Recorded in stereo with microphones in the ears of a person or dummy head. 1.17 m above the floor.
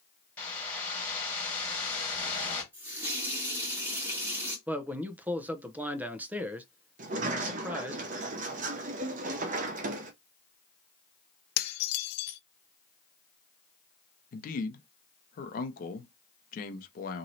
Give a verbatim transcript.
But when you pulls up the blind downstairs, I'm surprised. Indeed, her uncle, James Blount,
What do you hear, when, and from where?
0.4 s a whoosh: 5° left (ahead or behind), 1.7 m
2.7 s a running tap: 20° right (ahead or behind), 1.4 m
4.7 s a man speaking: 15° right (ahead or behind), 0.5 m
7.0 s a sliding door: 40° right (ahead or behind), 0.5 m
11.6 s dishes clattering: 55° left (ahead or behind), 0.6 m
14.3 s a man speaking: 40° left (ahead or behind), 0.7 m